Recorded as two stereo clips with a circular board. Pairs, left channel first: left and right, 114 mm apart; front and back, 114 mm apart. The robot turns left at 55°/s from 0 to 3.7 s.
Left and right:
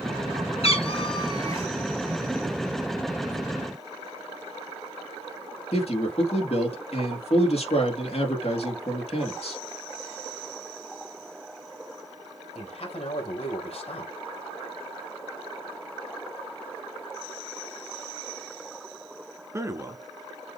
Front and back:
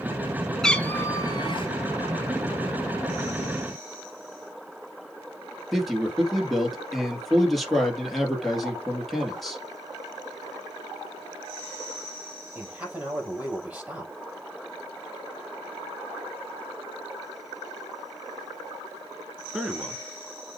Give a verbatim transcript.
fifty were quickly built and fully described in advertising for mechanics. In half an hour delay will we stop? Very well.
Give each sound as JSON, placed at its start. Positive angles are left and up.
{"t": 0.6, "sound": "a cat meowing", "azimuth_deg": 85, "distance_m": 1.3}
{"t": 5.7, "sound": "a man speaking", "azimuth_deg": 90, "distance_m": 3.0}
{"t": 12.6, "sound": "a man speaking", "azimuth_deg": 105, "distance_m": 4.5}
{"t": 19.5, "sound": "a man speaking", "azimuth_deg": -105, "distance_m": 1.3}